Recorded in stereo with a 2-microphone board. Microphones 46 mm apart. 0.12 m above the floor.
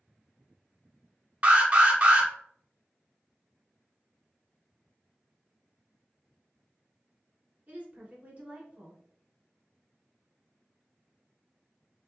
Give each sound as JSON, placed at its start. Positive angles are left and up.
{"t": 1.4, "sound": "an alarm", "side_deg": -25, "distance_m": 0.9}
{"t": 7.7, "sound": "a woman speaking", "side_deg": -30, "distance_m": 1.2}